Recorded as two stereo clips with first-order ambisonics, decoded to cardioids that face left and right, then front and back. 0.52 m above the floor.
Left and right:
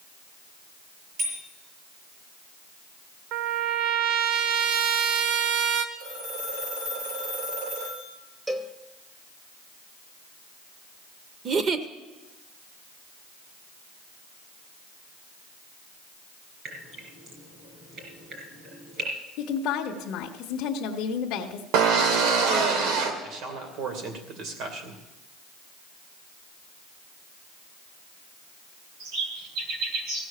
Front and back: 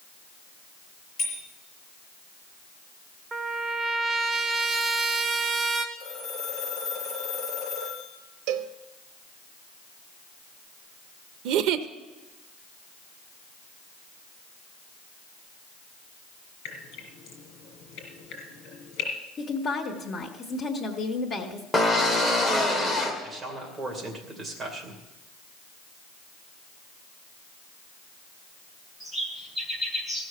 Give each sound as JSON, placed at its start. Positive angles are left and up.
{"t": 1.2, "sound": "a bicycle bell", "azimuth_deg": -60, "distance_m": 7.0}
{"t": 3.3, "sound": "a trumpet", "azimuth_deg": -110, "distance_m": 0.9}
{"t": 6.0, "sound": "a phone ringing", "azimuth_deg": -80, "distance_m": 7.0}
{"t": 8.5, "sound": "a cowbell", "azimuth_deg": -170, "distance_m": 0.8}
{"t": 11.4, "sound": "a giggle", "azimuth_deg": -150, "distance_m": 0.7}
{"t": 16.6, "sound": "dripping", "azimuth_deg": -35, "distance_m": 3.5}
{"t": 19.4, "sound": "a woman speaking", "azimuth_deg": 55, "distance_m": 1.1}
{"t": 21.7, "sound": "a drill", "azimuth_deg": -80, "distance_m": 1.7}
{"t": 23.2, "sound": "a man speaking", "azimuth_deg": -110, "distance_m": 2.5}
{"t": 29.0, "sound": "a bird", "azimuth_deg": -80, "distance_m": 3.5}